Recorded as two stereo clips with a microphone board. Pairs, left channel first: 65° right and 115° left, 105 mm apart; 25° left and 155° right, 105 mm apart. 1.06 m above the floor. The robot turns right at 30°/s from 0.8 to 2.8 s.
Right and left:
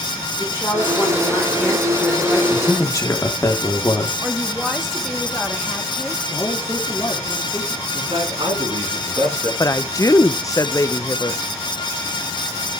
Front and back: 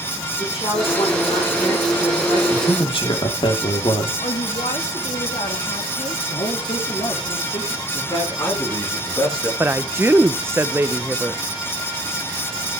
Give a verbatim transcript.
I think I'm sure about that, but what? Are you wise to be without a hat cake? I don't think so much. In fact, I believe it's the best step. But I do, said Lady Hibbert.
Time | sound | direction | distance
0.4 | a woman speaking | 5° right | 4 m
2.5 | a man speaking | 20° right | 3 m
4.2 | a woman speaking | 25° left | 1.7 m
6.3 | a man speaking | 5° left | 3 m
7.9 | a man speaking | 75° left | 9 m
9.6 | a woman speaking | 105° right | 0.7 m